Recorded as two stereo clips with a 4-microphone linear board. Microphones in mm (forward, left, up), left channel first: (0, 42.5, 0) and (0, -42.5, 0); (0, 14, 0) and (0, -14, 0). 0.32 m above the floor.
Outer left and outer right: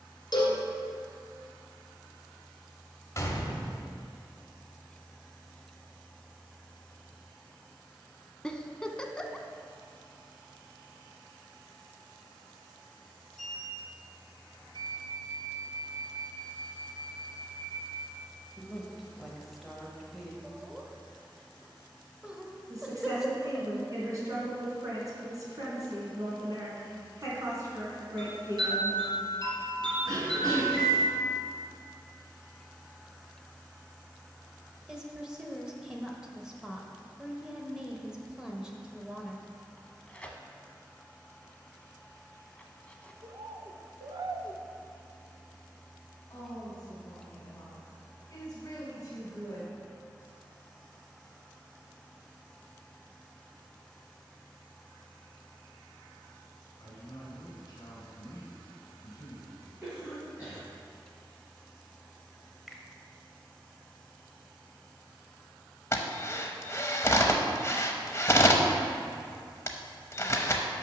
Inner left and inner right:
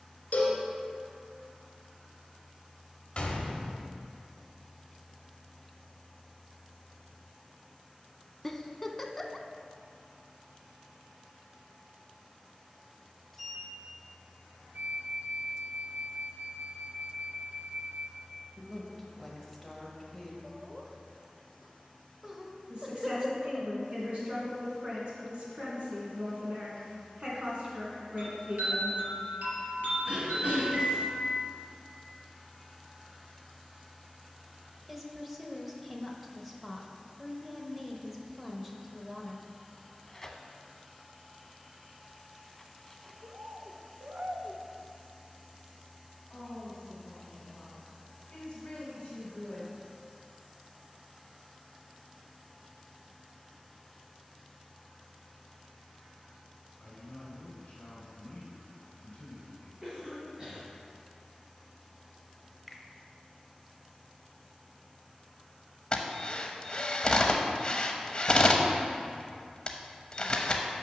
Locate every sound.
0.3 s a cowbell: 55° left (ahead or behind), 1.9 m
3.2 s a gunshot: 35° left (ahead or behind), 1.1 m
8.4 s a giggle: 10° left (ahead or behind), 0.5 m
13.3 s a sliding door: 5° left (ahead or behind), 1.3 m
14.7 s a flute: 75° right (ahead or behind), 1.2 m
18.6 s a woman speaking: centre (ahead or behind), 1.4 m
20.4 s laughter: 10° right (ahead or behind), 1.0 m
22.7 s a woman speaking: 45° right (ahead or behind), 2.5 m
28.2 s a chime: 70° right (ahead or behind), 3 m
30.1 s throat clearing: 50° right (ahead or behind), 1.3 m
34.9 s a woman speaking: 10° right (ahead or behind), 1.0 m
39.8 s tearing paper: 15° left (ahead or behind), 0.6 m
43.2 s a bird: 75° right (ahead or behind), 0.6 m
46.3 s a woman speaking: 40° left (ahead or behind), 2 m
56.8 s a man speaking: 50° left (ahead or behind), 2.5 m
59.8 s a cough: 20° right (ahead or behind), 3 m
62.7 s a finger snap: centre (ahead or behind), 0.8 m
65.9 s a drill: 35° left (ahead or behind), 0.7 m